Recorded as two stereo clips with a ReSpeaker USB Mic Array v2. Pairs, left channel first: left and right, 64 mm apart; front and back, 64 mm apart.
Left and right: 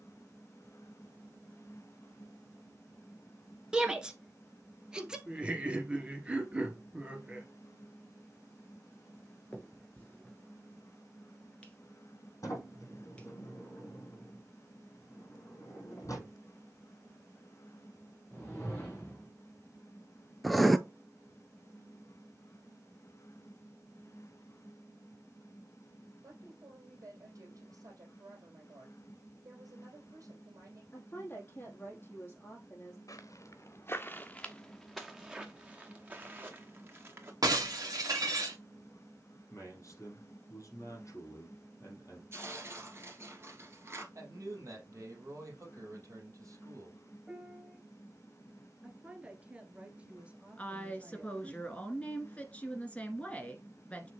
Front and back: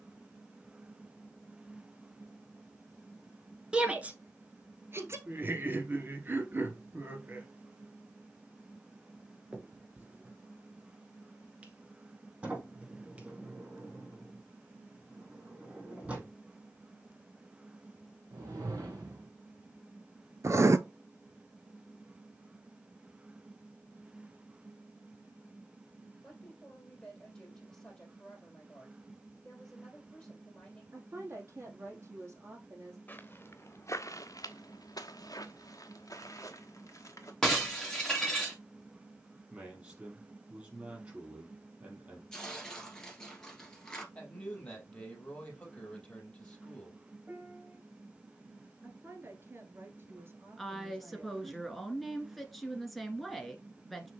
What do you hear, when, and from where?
3.7 s a shout: 140° right, 1.1 m; by 5.2 s 165° right, 1.5 m
5.3 s laughter: 150° right, 1.9 m
9.5 s a finger snap: 135° left, 1.1 m
12.4 s a sliding door: 115° left, 3.5 m
18.3 s a whoosh: 155° left, 1.6 m
20.4 s writing: 175° left, 0.6 m
26.2 s a woman speaking: 70° right, 3 m
30.9 s a woman speaking: 140° left, 3.5 m
33.1 s footsteps: 65° left, 1.1 m; by 37.3 s 40° right, 2 m
37.4 s breaking glass: 80° right, 2 m
39.5 s a man speaking: 115° left, 3.5 m
42.3 s tearing paper: 75° right, 2.0 m
44.1 s a man speaking: 65° right, 3 m
47.3 s a piano: 155° right, 1.0 m
48.8 s a woman speaking: 155° right, 1.7 m
50.6 s a woman speaking: 85° left, 1.3 m